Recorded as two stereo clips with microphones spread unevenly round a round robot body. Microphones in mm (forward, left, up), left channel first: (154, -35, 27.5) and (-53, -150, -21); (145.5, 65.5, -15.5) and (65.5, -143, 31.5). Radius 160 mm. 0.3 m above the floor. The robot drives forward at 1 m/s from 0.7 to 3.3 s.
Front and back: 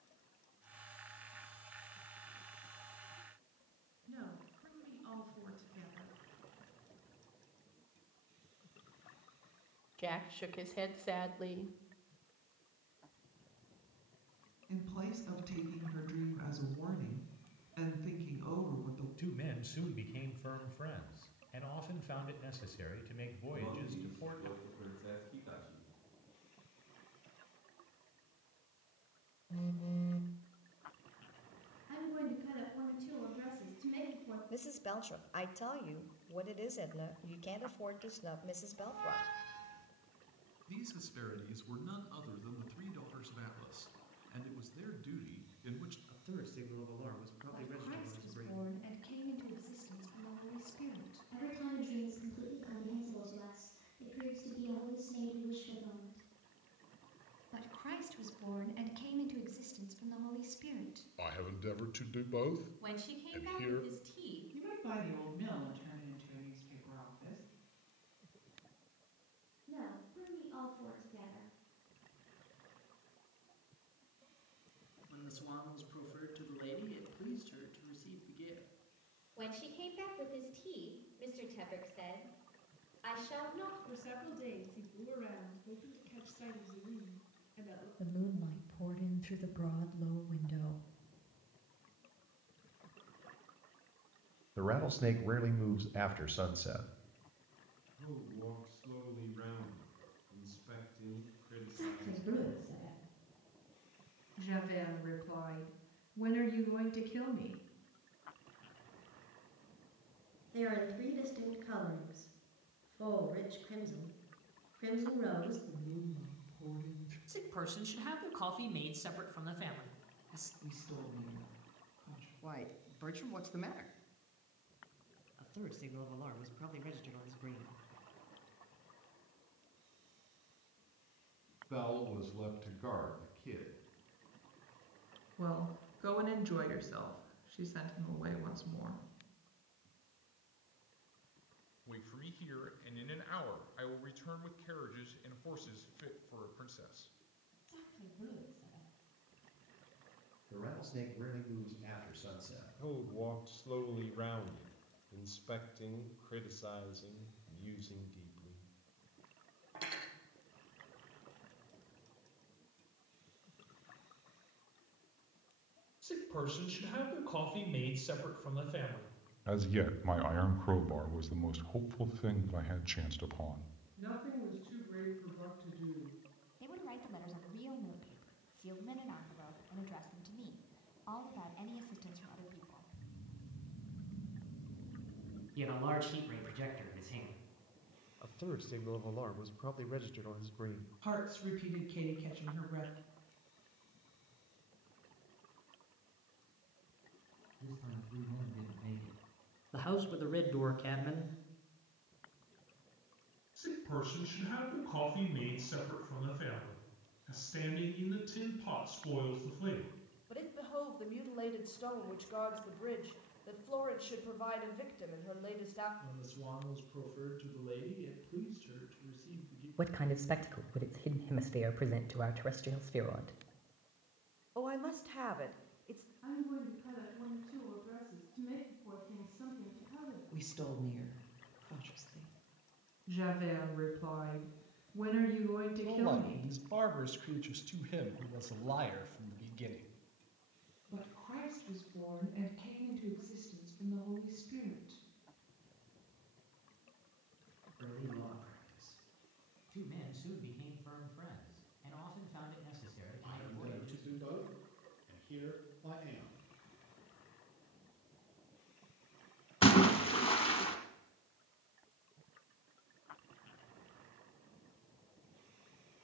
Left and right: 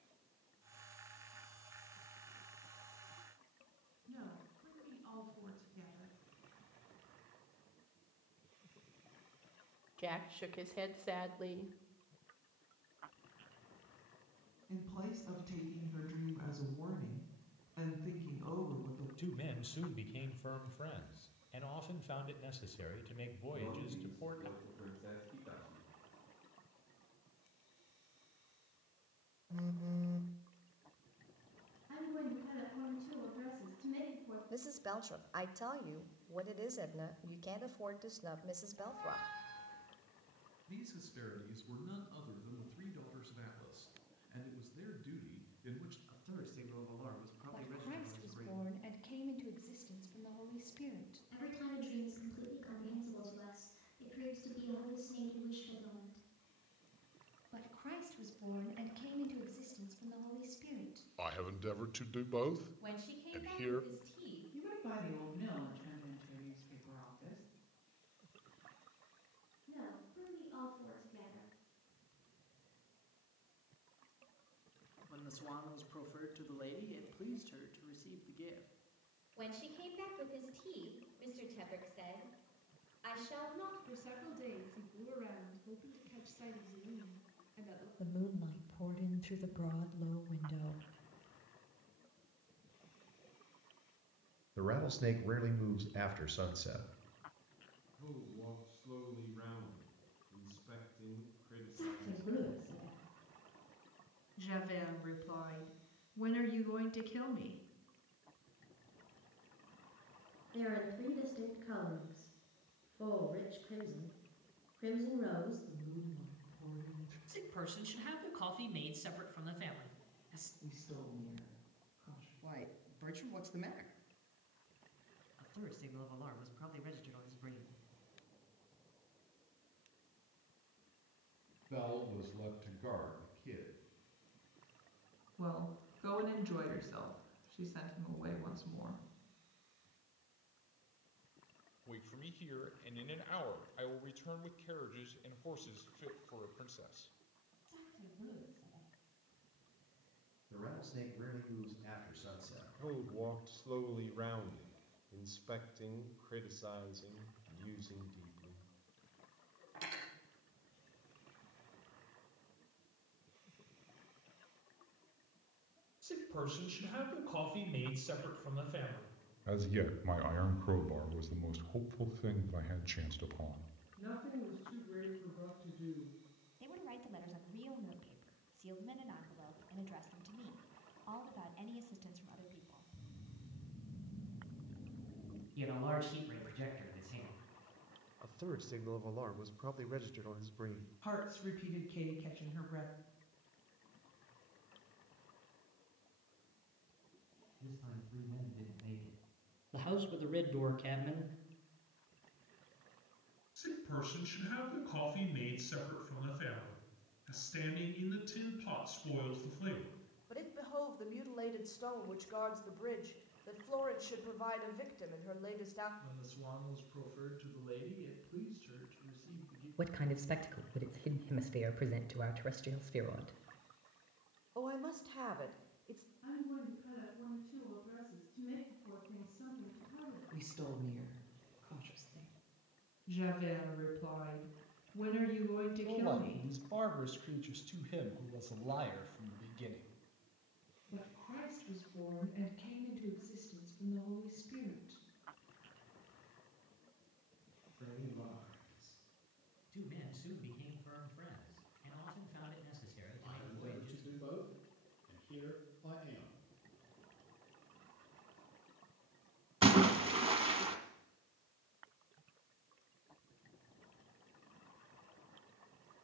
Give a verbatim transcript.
No, bring me all four together. Jack shook his head sadly. In place of taking her dream as a warning and thinking over what the Two men soon became firm friends, and often found it necessary to make One voyages to piece Port. with the Princess Hitachi. I'm going to cut up ponytail dresses to make it for Missus Belthrop. I tell you what it is, Edna. You can't afford to snub Missus Belthrop. These Hesperides were none other than the three daughters of Atlas, and it was their duty in which A third signal of alarm was promptly That registered on Christ his was brain. born and came into existence from the Holy Spirit. Every time a dream is completely comprehensible to us, it proves to be a hallucinated wish fulfillment. But Christ was born and came into existence from the Holy Spirit. I have endeavored to do both. When she came and back here, with his teeth. You might buy the old mill and turn it into a newspaper office. No, bring me all four together. When the swan was proffered to the lady, it pleased her to receive the gift. When she came back with his teeth, Mister Tebrick said, I shall not. For several days he flew around, hoping to catch sight of Zelene, and that the moonlight poured in through the broad, low window. The rattlesnake rarely moves after sunset. Hope walked slowly round, inspecting, criticizing. Javert replied, When are you going to kill me? They are in three distinct colorings. Full, rich crimson, crimson rose, the moonlight poured in. Sick persons should have their coffee made separate from the family. We stole me. Why, Bertram, what's the matter? A third signal of alarm was promptly registered on his brain. Belle was left to guard the kid. Well, go and enjoy yourself. She sent him away once more. Wait for me here, and in an hour I will return with carriages and horses fit for a princess. The rattlesnake rarely moves after sunset. Toad walked slowly round it, inspecting, criticizing, musing deeply. Sick persons should have their coffee made separate from the family. As yet, my iron crowbar was the most hopeful thing that I had chanced upon. Nothing was too great for Buck to do. They would write the letters on real notepaper, seal them in an envelope, and address them to me, all without any assistance from other people. He had a large heat ray projector in his hand. A third signal of alarm was promptly registered on his brain. Hearts, repeated Katie, catching her breath. This time three men didn't make it. The house with the red door, cabman. Sick persons should have their coffee made separate from the family, as standing in the tin pot spoils the flavor. But it behoved the mutilated stone which guards the bridge that Florence should provide a victim in her latest act. When the swan was proffered to the lady, it pleased her to receive the gift. What kind of spectacle would its hidden hemisphere present to our terrestrial spheroid? Oh, I must have it. It's... I'm going to cut out one or two old dresses to make the poor thing something to cover. We stole near, cautiously. Javert replied, When are you going to kill me? These barbarous creatures to him who was a liar from the beginning. But Christ was born and came into existence from the Holy Spirit. Early law practice. Two men soon became firm friends, and often found it necessary to make voyages to do both, and here I am.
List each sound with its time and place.
4.1 s a woman speaking: 140° right, 4.5 m
10.0 s a woman speaking: 140° left, 1.0 m
14.7 s a woman speaking: 165° left, 3 m
19.2 s a man speaking: 80° left, 1.4 m
23.5 s a man speaking: 160° left, 7 m
29.5 s a phone buzzing: 25° right, 0.9 m
31.9 s a woman speaking: 160° right, 4.5 m
34.5 s a woman speaking: 30° right, 1.3 m
38.8 s a squeak: 135° right, 1.9 m
40.7 s a man speaking: 170° right, 2 m
46.1 s a man speaking: 110° right, 4 m
47.5 s a woman speaking: 15° left, 2 m
51.3 s a woman speaking: 85° left, 4 m
57.5 s a woman speaking: 170° right, 2.5 m
61.2 s a man speaking: straight ahead, 1.0 m
62.8 s a woman speaking: 175° right, 2.5 m
64.5 s a woman speaking: 155° left, 7.5 m
69.7 s a woman speaking: 125° left, 5 m
75.1 s a man speaking: 5° right, 3 m
79.4 s a woman speaking: 60° right, 8.5 m
83.9 s a woman speaking: 35° right, 7 m
88.0 s a woman speaking: 90° left, 1.3 m
94.6 s a man speaking: 85° right, 1.2 m
98.0 s a man speaking: 160° left, 3.5 m
101.8 s a woman speaking: 145° left, 4.5 m
104.4 s a woman speaking: 90° left, 2 m
110.5 s a woman speaking: 160° left, 4 m
115.7 s a woman speaking: 100° right, 4.5 m
117.3 s a man speaking: 80° right, 3.5 m
120.6 s a woman speaking: 165° left, 6 m
122.4 s a man speaking: 60° right, 2.5 m
125.4 s a man speaking: 100° right, 2.5 m
131.7 s a man speaking: 65° right, 3.5 m
135.4 s a woman speaking: 150° right, 3 m
141.9 s a man speaking: 55° left, 1.1 m
147.7 s a woman speaking: 40° right, 9 m
150.5 s a man speaking: 100° right, 5 m
152.8 s a man speaking: 35° right, 1.4 m
159.8 s cutlery clinking: 85° right, 6 m
166.0 s a man speaking: 60° right, 8.5 m
169.5 s a man speaking: 75° right, 1.6 m
174.0 s a woman speaking: 160° left, 4 m
176.6 s a woman speaking: 45° right, 2.5 m
182.9 s a whoosh: 5° left, 1.6 m
185.6 s a man speaking: 155° right, 3 m
188.2 s a man speaking: 40° right, 0.9 m
191.0 s a woman speaking: 145° left, 2.5 m
197.6 s a man speaking: 125° right, 2.5 m
199.7 s a man speaking: 55° right, 3 m
203.6 s a man speaking: 85° left, 4.5 m
210.3 s a woman speaking: 100° left, 1.5 m
216.0 s a man speaking: 95° right, 4 m
219.8 s a man speaking: 115° right, 0.9 m
224.6 s a woman speaking: straight behind, 0.9 m
226.2 s a woman speaking: 125° left, 2.5 m
230.3 s a woman speaking: 65° right, 6.5 m
233.1 s a woman speaking: 130° left, 2.5 m
235.8 s a man speaking: straight behind, 1.5 m
240.9 s a woman speaking: 135° left, 5 m
247.8 s a man speaking: 165° right, 4.5 m
249.7 s a man speaking: 115° left, 3 m
253.2 s a man speaking: 145° left, 3.5 m
259.6 s a splash: 40° right, 2 m